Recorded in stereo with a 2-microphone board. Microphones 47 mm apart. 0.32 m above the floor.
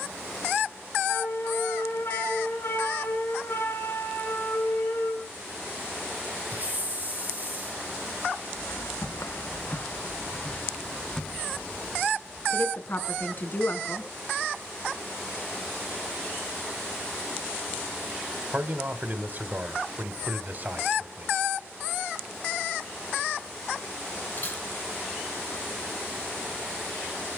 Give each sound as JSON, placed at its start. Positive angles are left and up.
{"t": 1.1, "sound": "a flute", "side_deg": 60, "distance_m": 3.5}
{"t": 6.5, "sound": "a hiss", "side_deg": -40, "distance_m": 2.5}
{"t": 8.6, "sound": "footsteps", "side_deg": 80, "distance_m": 2.0}
{"t": 12.5, "sound": "a woman speaking", "side_deg": 45, "distance_m": 3.5}
{"t": 18.5, "sound": "a man speaking", "side_deg": -40, "distance_m": 1.6}
{"t": 24.4, "sound": "a camera shutter", "side_deg": 40, "distance_m": 9.5}